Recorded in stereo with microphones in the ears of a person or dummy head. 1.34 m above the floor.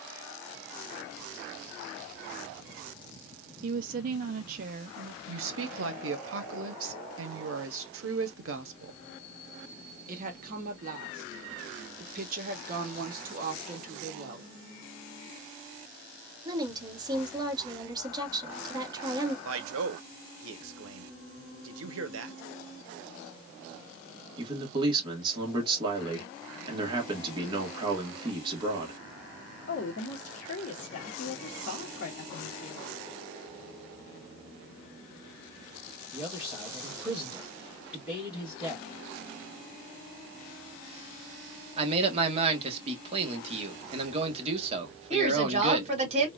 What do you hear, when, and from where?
3.6 s a woman speaking: 55° right (ahead or behind), 0.5 m
5.3 s a woman speaking: 60° right (ahead or behind), 0.9 m
10.1 s a woman speaking: 55° right (ahead or behind), 1.1 m
16.4 s a woman speaking: 25° right (ahead or behind), 1.6 m
19.4 s a man speaking: 85° right, 0.9 m
24.4 s a man speaking: 35° right (ahead or behind), 1.4 m
29.7 s a woman speaking: 60° left (ahead or behind), 1.1 m
36.1 s a man speaking: 15° right (ahead or behind), 1.6 m
41.8 s a man speaking: 40° right (ahead or behind), 1.3 m
45.1 s a woman speaking: 45° right (ahead or behind), 2 m